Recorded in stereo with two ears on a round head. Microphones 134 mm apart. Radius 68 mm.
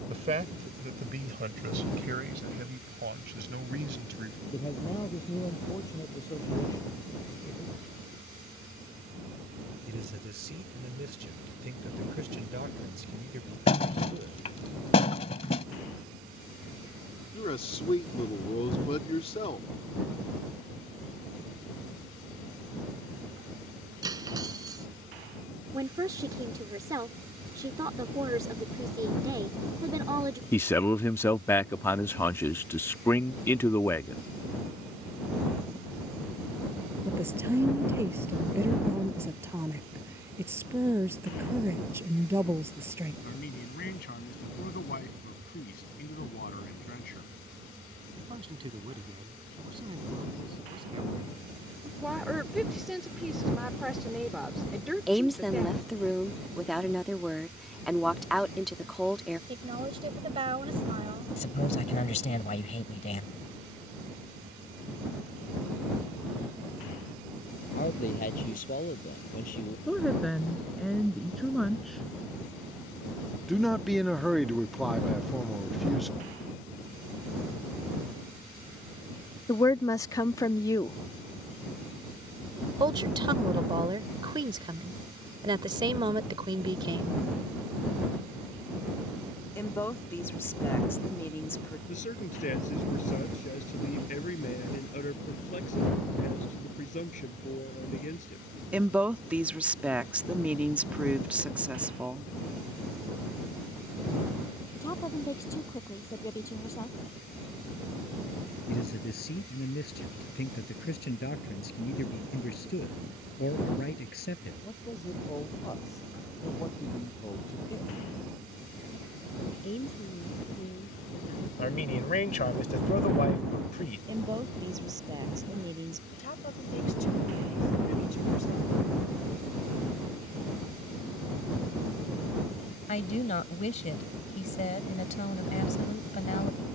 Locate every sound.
0.1 s a man speaking: 40° right (ahead or behind); by 4.4 s 75° right (ahead or behind)
4.5 s a man speaking: 20° left (ahead or behind)
9.9 s a man speaking: 65° right (ahead or behind)
13.7 s a thud: 40° left (ahead or behind)
17.3 s a man speaking: 35° left (ahead or behind)
24.0 s cutlery clinking: 25° right (ahead or behind)
25.7 s a woman speaking: 25° right (ahead or behind)
30.5 s a man speaking: 15° left (ahead or behind)
37.0 s a woman speaking: 15° right (ahead or behind)
43.2 s a man speaking: 70° left (ahead or behind)
48.2 s a man speaking: 30° right (ahead or behind)
52.0 s a woman speaking: centre (ahead or behind)
55.1 s a woman speaking: centre (ahead or behind)
59.5 s a woman speaking: 40° right (ahead or behind)
61.4 s a man speaking: 45° left (ahead or behind)
67.7 s a man speaking: 55° left (ahead or behind)
69.9 s a woman speaking: centre (ahead or behind)
73.5 s a man speaking: centre (ahead or behind)
79.5 s a woman speaking: 20° left (ahead or behind)
82.8 s a woman speaking: 30° right (ahead or behind)
89.5 s a woman speaking: 15° left (ahead or behind)
91.9 s a man speaking: 50° left (ahead or behind)
98.7 s a woman speaking: 10° right (ahead or behind)
104.8 s a woman speaking: 20° left (ahead or behind)
108.7 s a man speaking: 65° left (ahead or behind)
114.6 s a man speaking: 20° left (ahead or behind)
119.6 s a woman speaking: 45° left (ahead or behind)
121.6 s a man speaking: 55° left (ahead or behind)
124.1 s a woman speaking: 25° right (ahead or behind)
126.1 s a woman speaking: 50° left (ahead or behind)
132.9 s a woman speaking: 50° left (ahead or behind)